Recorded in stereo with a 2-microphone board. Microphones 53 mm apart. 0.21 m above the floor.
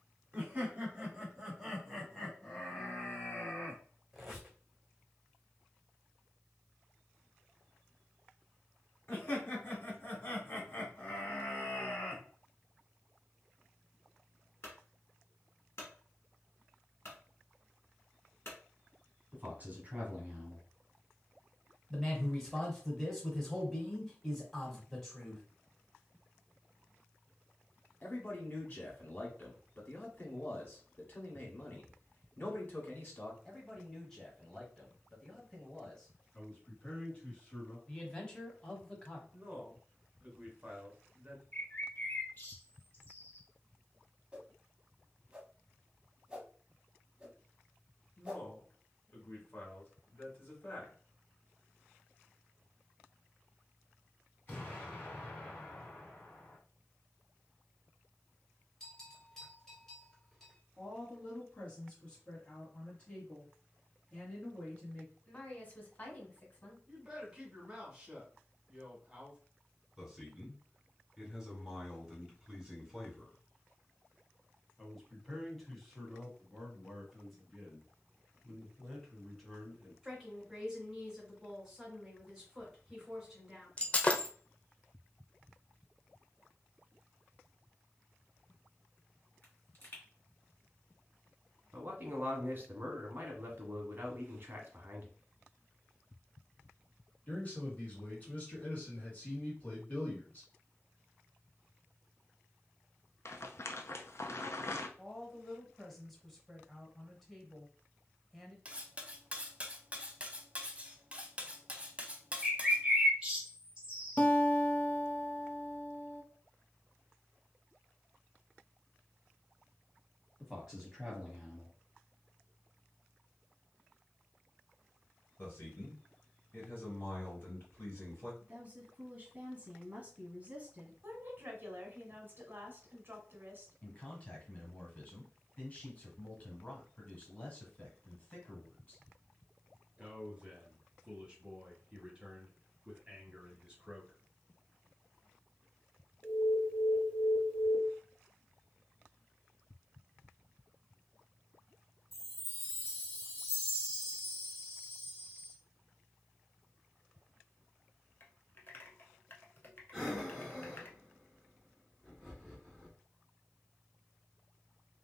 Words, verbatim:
The fox is a traveling owl. The man who responds to this with his whole being is of the truth. Everybody knew Jeff and liked him, but the odd thing was that till he made money, nobody took any stock. Everybody knew Jeff and liked him, but the odd thing was... I was preparing to serve up... The Adventure of the Car. No, agreed Philo. That... No, agreed Philo. That is a fact. All the little presents were spread out on a table, and in a way to make... Marius was fighting six months. You better keep your mouth shut, you old owl. Thus eaten, it has a mild and pleasing flavor. I was preparing to sort out the barbed wire fence again, when the lantern returned and... Striking the brazen knees of the bull suddenly with his foot, he forced him down. Walking along this, the murderer might have left the wood without leaving tracks behind it. During some of these waits, Mister Edison had seen me play billiards. All the little presents were spread out on a table, and... The fox is a traveling animal. Thus eaten, it has a mild and pleasing flavor. That was a foolish fancy and must be resisted. We're not regular, he announced at last, and dropped the wrist. In contact metamorphism, thin sheets of molten rock produce less effect than thicker ones. Oh then, foolish boy, he returned, with anger in his croak.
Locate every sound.
0.3 s laughter: 35° right (ahead or behind), 1.4 m; by 3.8 s 35° left (ahead or behind), 1.7 m
4.1 s a squeak: 10° right (ahead or behind), 1.9 m
9.1 s laughter: 45° left (ahead or behind), 1.6 m
14.6 s a clunk: 55° left (ahead or behind), 1.5 m
19.3 s a man speaking: 30° right (ahead or behind), 1.8 m
21.9 s a man speaking: 10° left (ahead or behind), 1.0 m
28.0 s a man speaking: 40° left (ahead or behind), 1.4 m
33.5 s a man speaking: 10° left (ahead or behind), 1.5 m
36.3 s a man speaking: 25° left (ahead or behind), 2 m
37.9 s a man speaking: 20° left (ahead or behind), 1.0 m
39.3 s a man speaking: 30° right (ahead or behind), 1.3 m
41.5 s a bird: 40° left (ahead or behind), 0.9 m
44.3 s a whoosh: 20° right (ahead or behind), 0.9 m
48.2 s a man speaking: 40° left (ahead or behind), 1.8 m
54.5 s an explosion: 40° left (ahead or behind), 2.5 m
58.8 s a bell: 10° left (ahead or behind), 1.6 m
60.8 s a woman speaking: 25° left (ahead or behind), 1.9 m
65.3 s a woman speaking: 35° left (ahead or behind), 1.6 m
66.9 s a man speaking: 15° right (ahead or behind), 1.9 m
70.0 s a man speaking: 10° right (ahead or behind), 2.5 m
74.8 s a man speaking: 5° left (ahead or behind), 1.2 m
80.0 s a woman speaking: 5° right (ahead or behind), 2 m
83.8 s breaking glass: 25° left (ahead or behind), 0.6 m
89.4 s a pop: 50° left (ahead or behind), 2 m
91.7 s a man speaking: 45° right (ahead or behind), 1.3 m
97.3 s a man speaking: 30° left (ahead or behind), 2.0 m
103.2 s a rattle: 60° left (ahead or behind), 0.5 m
105.0 s a woman speaking: 5° left (ahead or behind), 1.0 m
108.7 s cutlery clinking: 25° right (ahead or behind), 0.6 m
112.4 s a bird: 20° right (ahead or behind), 1.4 m
114.2 s a guitar: 30° left (ahead or behind), 0.6 m
120.4 s a man speaking: 5° right (ahead or behind), 1.1 m
125.4 s a man speaking: 50° left (ahead or behind), 2 m
128.4 s a woman speaking: 25° right (ahead or behind), 1.3 m
131.0 s a woman speaking: 45° right (ahead or behind), 1.3 m
133.8 s a man speaking: 35° left (ahead or behind), 1.7 m
140.0 s a man speaking: 20° right (ahead or behind), 1.7 m
146.2 s an alarm: 30° left (ahead or behind), 0.7 m
152.1 s a chime: 50° left (ahead or behind), 0.8 m
158.2 s typing on a keyboard: 45° left (ahead or behind), 0.7 m
159.9 s breathing: centre (ahead or behind), 1.7 m